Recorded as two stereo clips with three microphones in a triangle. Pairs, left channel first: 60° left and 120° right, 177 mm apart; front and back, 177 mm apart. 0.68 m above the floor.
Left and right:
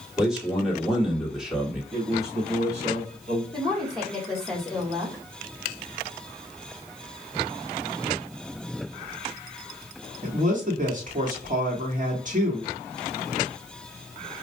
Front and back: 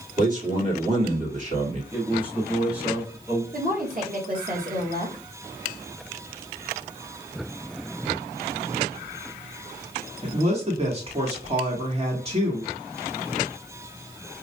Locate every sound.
0.2 s a man speaking: 155° left, 1.8 m
1.9 s a man speaking: 105° right, 1.4 m
3.5 s a woman speaking: 145° left, 1.6 m
10.2 s a man speaking: 140° right, 1.3 m